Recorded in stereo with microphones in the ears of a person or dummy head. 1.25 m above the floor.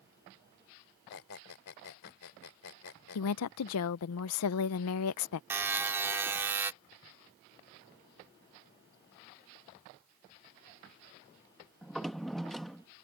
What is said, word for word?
He went up to Job, and more civilly than Mary expected.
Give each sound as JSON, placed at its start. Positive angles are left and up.
{"t": 1.1, "sound": "a squeak", "side_deg": 80}
{"t": 3.1, "sound": "a woman speaking", "side_deg": 85}
{"t": 5.5, "sound": "a buzzer", "side_deg": -10}
{"t": 11.8, "sound": "a drawer", "side_deg": 0}